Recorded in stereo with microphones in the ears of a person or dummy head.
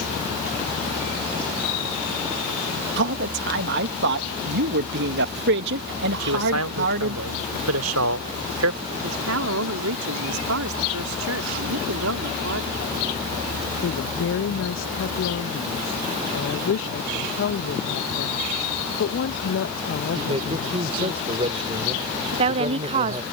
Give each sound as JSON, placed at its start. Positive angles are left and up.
{"t": 3.0, "sound": "a man speaking", "side_deg": -65}
{"t": 6.2, "sound": "a man speaking", "side_deg": -90}
{"t": 8.9, "sound": "a woman speaking", "side_deg": -70}
{"t": 13.8, "sound": "a woman speaking", "side_deg": 75}
{"t": 20.1, "sound": "a man speaking", "side_deg": -30}
{"t": 22.3, "sound": "a woman speaking", "side_deg": -35}